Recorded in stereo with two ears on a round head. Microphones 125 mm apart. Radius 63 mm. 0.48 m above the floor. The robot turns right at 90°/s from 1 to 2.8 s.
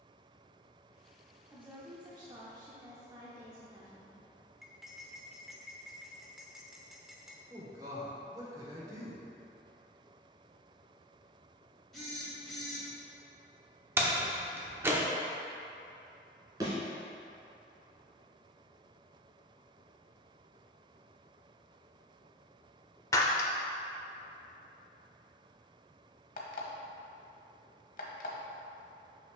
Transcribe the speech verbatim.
Observing such thought should satisfy things within. Oh God, what could I do?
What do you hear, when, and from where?
1.5 s a woman speaking: 165° right, 0.8 m; by 4.5 s 50° right, 0.8 m
4.6 s cutlery clinking: centre (ahead or behind), 0.5 m
7.5 s a man speaking: 25° right (ahead or behind), 1.7 m
11.9 s a phone buzzing: centre (ahead or behind), 2.0 m
14.0 s a door slam: 15° right (ahead or behind), 0.7 m
16.6 s a thud: 25° right (ahead or behind), 1.7 m
23.1 s breaking glass: 20° left (ahead or behind), 0.6 m
26.4 s an alarm clock: 60° left (ahead or behind), 1.0 m